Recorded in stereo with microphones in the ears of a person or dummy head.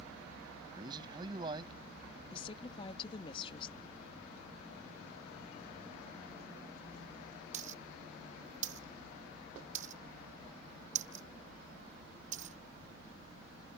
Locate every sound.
0.7 s a man speaking: 25° right (ahead or behind)
2.3 s a woman speaking: 30° left (ahead or behind)
7.5 s a dropped coin: 40° right (ahead or behind)